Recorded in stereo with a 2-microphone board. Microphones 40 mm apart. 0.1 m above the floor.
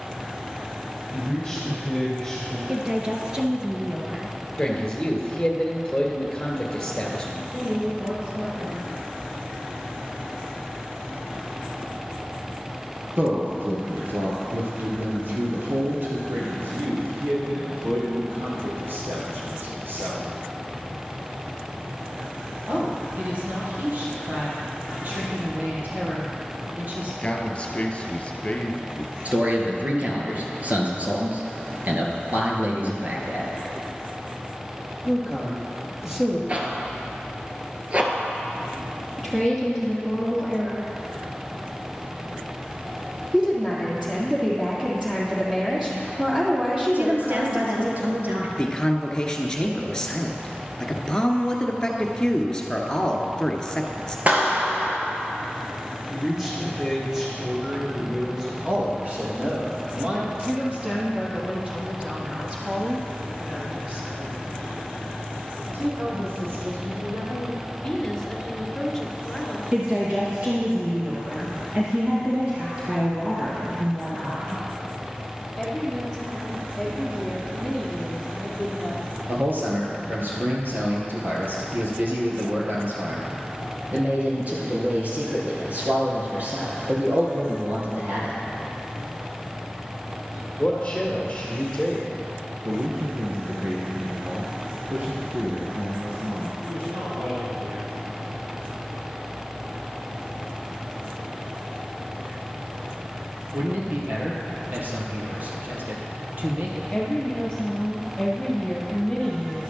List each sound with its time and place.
1.1 s a man speaking: 10° left (ahead or behind), 3 m
2.7 s a woman speaking: 20° right (ahead or behind), 1.5 m
4.6 s a man speaking: 15° left (ahead or behind), 2 m
7.5 s a woman speaking: 30° right (ahead or behind), 4.5 m
13.2 s a man speaking: 60° right (ahead or behind), 3 m
16.3 s a man speaking: 65° right (ahead or behind), 4.5 m
22.7 s a woman speaking: 50° right (ahead or behind), 2.5 m
27.2 s a man speaking: 30° left (ahead or behind), 1.6 m
29.2 s a man speaking: 40° right (ahead or behind), 2 m
35.0 s a man speaking: 10° right (ahead or behind), 2.5 m
36.5 s a zipper: 30° right (ahead or behind), 1.6 m
39.2 s a woman speaking: 10° right (ahead or behind), 2.5 m
43.3 s a woman speaking: 10° right (ahead or behind), 3 m
46.9 s a woman speaking: 50° right (ahead or behind), 1.9 m
48.6 s a man speaking: 15° left (ahead or behind), 1.3 m
54.3 s a clap: 40° right (ahead or behind), 2.0 m
56.1 s a man speaking: 10° right (ahead or behind), 5 m
58.6 s a man speaking: 30° right (ahead or behind), 4 m
60.4 s a woman speaking: 20° right (ahead or behind), 3 m
65.7 s a woman speaking: 75° right (ahead or behind), 5 m
67.8 s a woman speaking: 10° left (ahead or behind), 1.8 m
69.7 s a woman speaking: 25° right (ahead or behind), 2.5 m
75.6 s a woman speaking: 5° right (ahead or behind), 3.5 m
79.3 s a man speaking: 55° right (ahead or behind), 3 m
83.9 s a man speaking: 45° right (ahead or behind), 4 m
90.6 s a man speaking: 10° left (ahead or behind), 2 m
92.6 s a man speaking: 45° right (ahead or behind), 1.7 m
96.6 s a man speaking: 65° right (ahead or behind), 4.5 m
103.5 s a man speaking: 50° right (ahead or behind), 2.5 m
106.9 s a woman speaking: 20° left (ahead or behind), 2.0 m